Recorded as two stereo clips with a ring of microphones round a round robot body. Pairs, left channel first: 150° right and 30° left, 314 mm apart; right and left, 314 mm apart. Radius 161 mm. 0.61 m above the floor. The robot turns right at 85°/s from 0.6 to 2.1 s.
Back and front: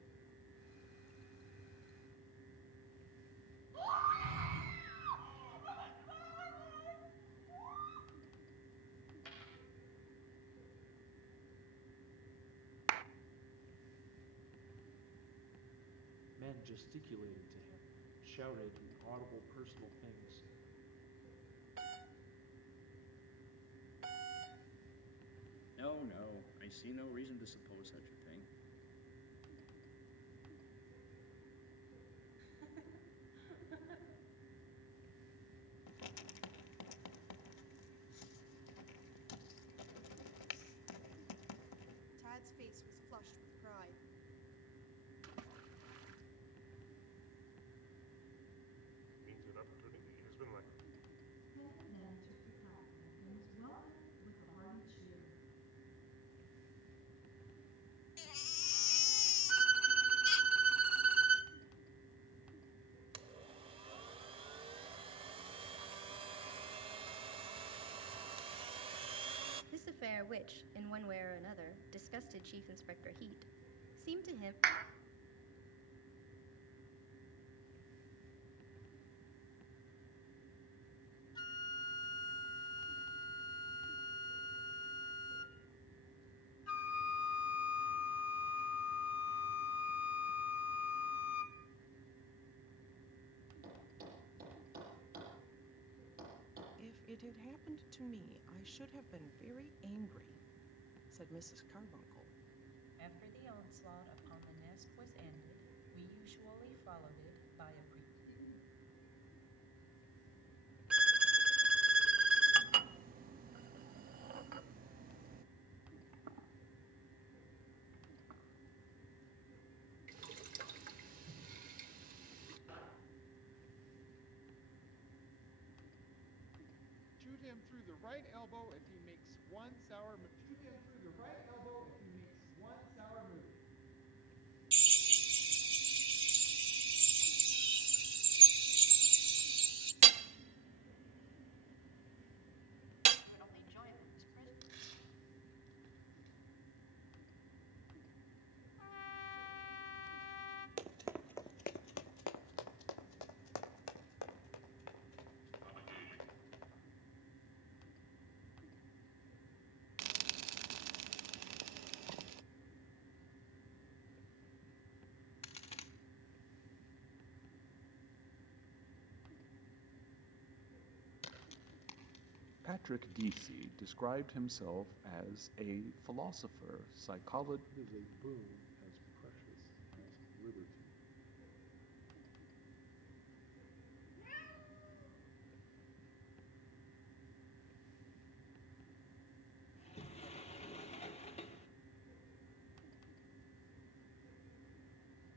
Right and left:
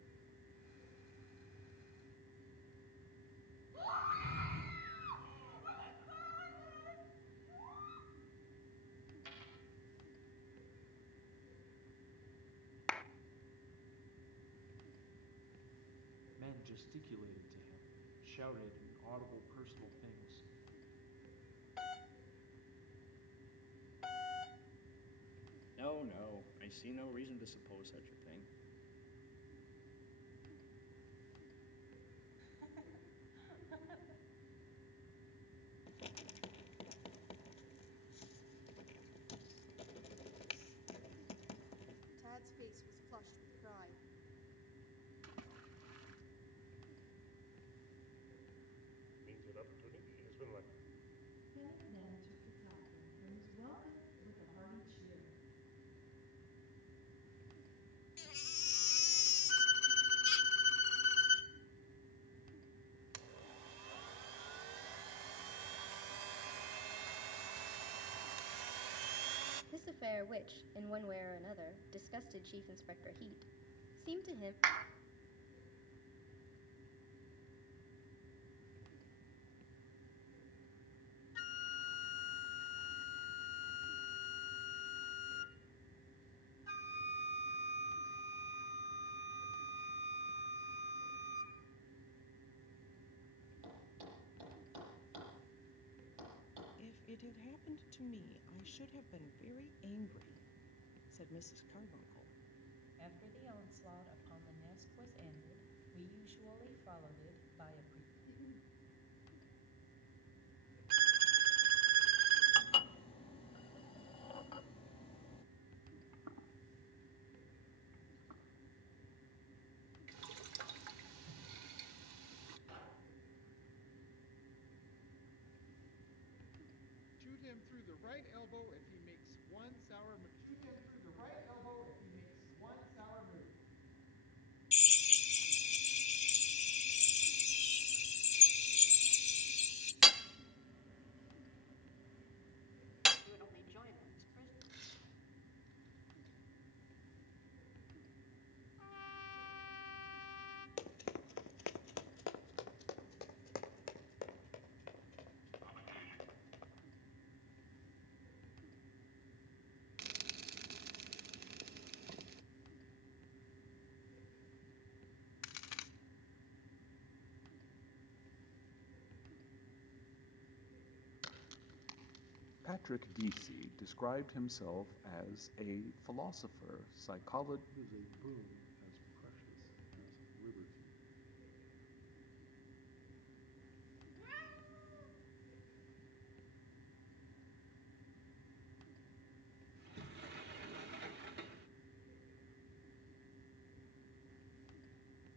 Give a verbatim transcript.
Men gesticulated to him, shouted inaudible personal things. No, no, I see no reason to suppose such a thing. Tad's face was flushed with pride. Means an opportunity has been left. Kenneth then took the platform and was welcomed with a hearty cheer. This affair, which, in one way or another, disgusted Chief Inspector Heat, seemed to him If it had happened to me, I should have been very angry, said Missus Carbuncle. After the onslaught upon the nest was ended, we usually followed it by a pre- Shoot him through the right elbow if he makes one sour move. Shoot him through the right elbow if he makes one sour move. He would only join with his prisoner. Patrick Deasy described himself as a philosopher, psychologist. It is a boon as precious as liberty.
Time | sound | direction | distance
3.7 | a scream | 30° left | 5 m
9.2 | a dropped coin | 125° left | 9 m
12.9 | a clap | 5° right | 0.6 m
16.4 | a man speaking | 70° left | 1.6 m
21.8 | a doorbell | straight ahead | 1.8 m
25.8 | a man speaking | 140° right | 1.2 m
32.4 | laughter | 85° left | 3.5 m
35.9 | writing | 160° right | 1.3 m
42.2 | a woman speaking | 15° left | 1.3 m
45.2 | a splash | 60° left | 1.5 m
49.2 | a man speaking | 25° left | 2.5 m
51.5 | a woman speaking | 155° left | 7 m
58.2 | a baby crying | 145° right | 0.7 m
59.5 | a violin | 55° right | 1.2 m
63.1 | a blender | 105° left | 0.9 m
69.7 | a woman speaking | 20° left | 1.1 m
74.6 | a clap | 85° left | 1.2 m
81.3 | a flute | 75° right | 0.7 m
86.7 | a flute | 170° left | 4.5 m
93.6 | a thud | 95° left | 9 m
96.8 | a woman speaking | 60° right | 0.7 m
103.0 | a woman speaking | 20° left | 3.5 m
108.2 | a giggle | 140° right | 3.5 m
110.9 | a violin | 115° left | 0.9 m
112.5 | dishes clattering | 25° right | 0.5 m
115.9 | footsteps | 50° left | 2.5 m
120.1 | boiling | 95° left | 1.0 m
122.7 | knocking | 115° left | 6 m
127.2 | a woman speaking | 60° right | 0.8 m
130.4 | a woman speaking | 100° left | 6 m
134.7 | a drill | 35° right | 1.4 m
140.0 | hammering | 5° left | 0.7 m
143.2 | a woman speaking | 175° right | 5.5 m
144.6 | tearing paper | 30° left | 7.5 m
148.8 | a trumpet | 135° right | 1.2 m
150.8 | running footsteps | 30° right | 0.8 m
155.6 | a man speaking | 105° left | 6.5 m
160.0 | frying | 30° left | 0.6 m
165.4 | a crack | 85° right | 0.5 m
171.2 | a crack | 140° left | 2.5 m
172.6 | a man speaking | 25° right | 0.6 m
177.7 | a man speaking | 75° left | 1.7 m
184.2 | a cat meowing | 145° left | 3.5 m
189.8 | a sliding door | 145° left | 1.6 m